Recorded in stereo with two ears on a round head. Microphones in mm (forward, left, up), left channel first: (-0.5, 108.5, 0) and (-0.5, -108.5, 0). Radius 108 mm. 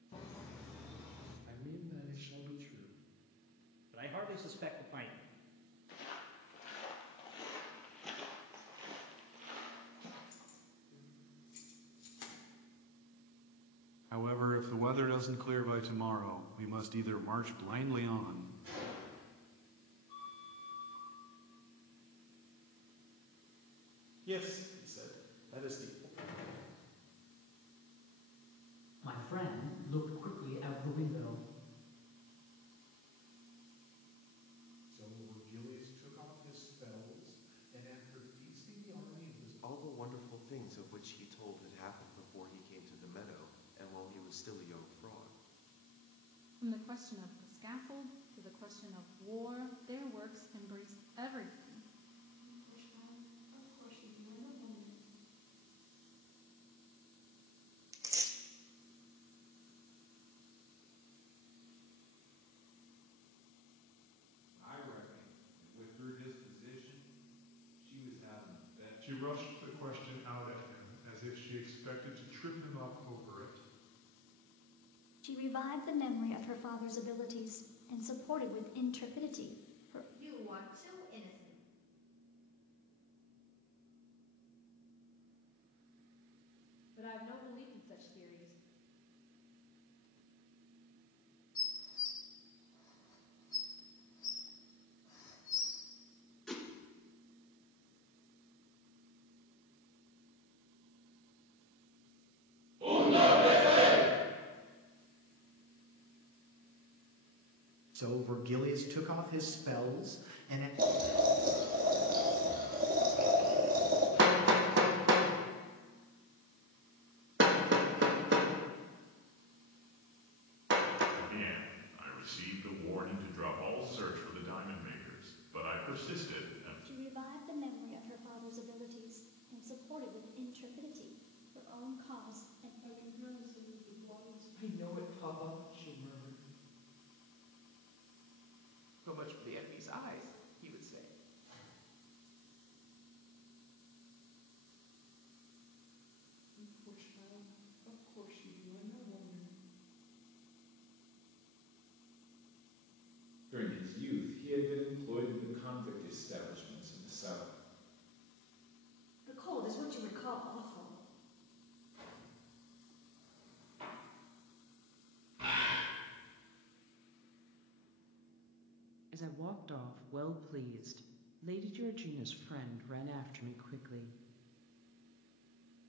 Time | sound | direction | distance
0.1 | laughter | 30° left (ahead or behind) | 1.0 m
1.4 | a man speaking | 40° right (ahead or behind) | 1.2 m
3.9 | a man speaking | 40° right (ahead or behind) | 1.1 m
5.9 | footsteps | 40° left (ahead or behind) | 2.5 m
10.3 | keys jangling | 75° left (ahead or behind) | 3 m
14.1 | a man speaking | 85° right | 0.6 m
18.7 | a gunshot | 60° right (ahead or behind) | 5 m
20.1 | a flute | 20° left (ahead or behind) | 4.5 m
24.3 | a man speaking | 25° right (ahead or behind) | 1.3 m
26.2 | a gunshot | 50° left (ahead or behind) | 1.8 m
29.0 | a man speaking | 65° left (ahead or behind) | 2 m
34.9 | a man speaking | 25° right (ahead or behind) | 2 m
39.6 | a man speaking | 45° left (ahead or behind) | 1.1 m
46.6 | a woman speaking | 15° right (ahead or behind) | 0.6 m
52.4 | a woman speaking | 70° right (ahead or behind) | 5 m
57.9 | tearing paper | 15° right (ahead or behind) | 0.5 m
64.5 | a man speaking | 60° right (ahead or behind) | 3 m
69.0 | a man speaking | 70° right (ahead or behind) | 1.6 m
75.2 | a woman speaking | 70° left (ahead or behind) | 1.0 m
80.2 | a woman speaking | 30° right (ahead or behind) | 1.8 m
87.0 | a woman speaking | 30° left (ahead or behind) | 1.2 m
91.5 | dishes clattering | 15° left (ahead or behind) | 2 m
96.5 | a whoosh | centre (ahead or behind) | 1.2 m
102.8 | a shout | 25° right (ahead or behind) | 1.2 m
108.0 | a man speaking | 75° right (ahead or behind) | 1.0 m
110.8 | boiling | 35° right (ahead or behind) | 1.1 m
114.2 | hammering | 50° right (ahead or behind) | 1.2 m
121.2 | a man speaking | 65° right (ahead or behind) | 2 m
126.8 | a woman speaking | 25° right (ahead or behind) | 1.1 m
132.8 | a woman speaking | 35° right (ahead or behind) | 3.5 m
134.6 | a woman speaking | 45° left (ahead or behind) | 1.9 m
139.1 | a woman speaking | 70° right (ahead or behind) | 1.1 m
141.4 | a microwave | 60° right (ahead or behind) | 3.5 m
146.6 | a woman speaking | 35° left (ahead or behind) | 2.5 m
153.5 | a man speaking | 30° right (ahead or behind) | 1.8 m
159.3 | a woman speaking | 45° left (ahead or behind) | 2.0 m
162.0 | a drawer | 25° right (ahead or behind) | 4 m
165.4 | a bird | 25° right (ahead or behind) | 2.5 m
169.1 | a woman speaking | 50° right (ahead or behind) | 0.6 m